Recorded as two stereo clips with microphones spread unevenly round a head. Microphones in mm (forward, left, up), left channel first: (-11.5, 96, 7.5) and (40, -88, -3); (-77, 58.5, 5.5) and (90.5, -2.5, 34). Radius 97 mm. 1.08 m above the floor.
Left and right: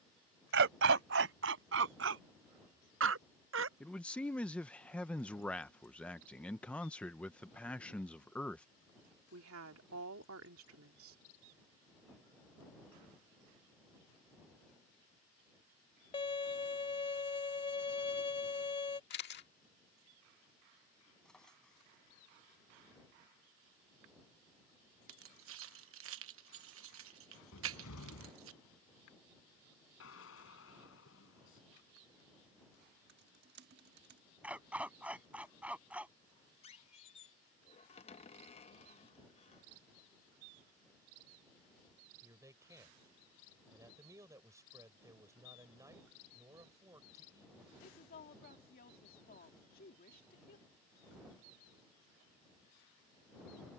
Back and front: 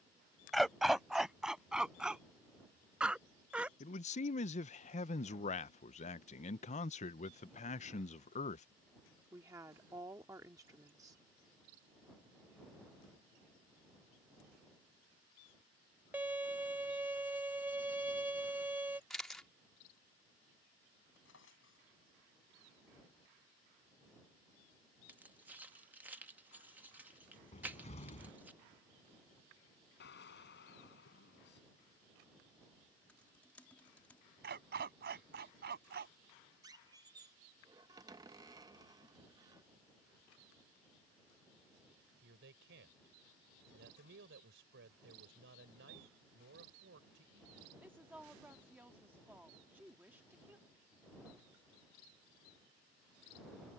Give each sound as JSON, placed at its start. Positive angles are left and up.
{"t": 0.5, "sound": "a dog barking", "azimuth_deg": -105}
{"t": 3.8, "sound": "a man speaking", "azimuth_deg": -170}
{"t": 9.3, "sound": "a woman speaking", "azimuth_deg": -95}
{"t": 16.1, "sound": "a violin", "azimuth_deg": 50}
{"t": 19.1, "sound": "a camera shutter", "azimuth_deg": 70}
{"t": 21.2, "sound": "a drawer", "azimuth_deg": -170}
{"t": 25.1, "sound": "keys jangling", "azimuth_deg": -100}
{"t": 27.5, "sound": "a cupboard door", "azimuth_deg": 105}
{"t": 30.0, "sound": "a drill", "azimuth_deg": 135}
{"t": 33.1, "sound": "typing on a keyboard", "azimuth_deg": -115}
{"t": 34.4, "sound": "a dog barking", "azimuth_deg": 10}
{"t": 36.6, "sound": "a squeak", "azimuth_deg": 45}
{"t": 42.2, "sound": "a man speaking", "azimuth_deg": 0}
{"t": 47.8, "sound": "a woman speaking", "azimuth_deg": 60}